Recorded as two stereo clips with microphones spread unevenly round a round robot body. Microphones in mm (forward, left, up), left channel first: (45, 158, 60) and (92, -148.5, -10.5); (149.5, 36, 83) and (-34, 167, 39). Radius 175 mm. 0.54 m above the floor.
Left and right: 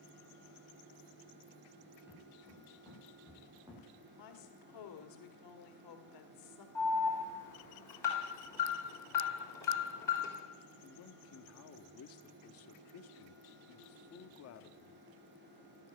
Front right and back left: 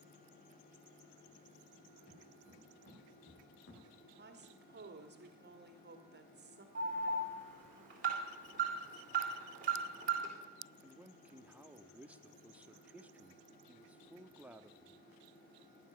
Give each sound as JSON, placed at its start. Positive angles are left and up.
{"t": 1.9, "sound": "footsteps", "azimuth_deg": 5, "distance_m": 9.0}
{"t": 4.2, "sound": "a woman speaking", "azimuth_deg": 120, "distance_m": 2.0}
{"t": 6.8, "sound": "an alarm", "azimuth_deg": -175, "distance_m": 3.0}
{"t": 10.8, "sound": "a man speaking", "azimuth_deg": 85, "distance_m": 1.1}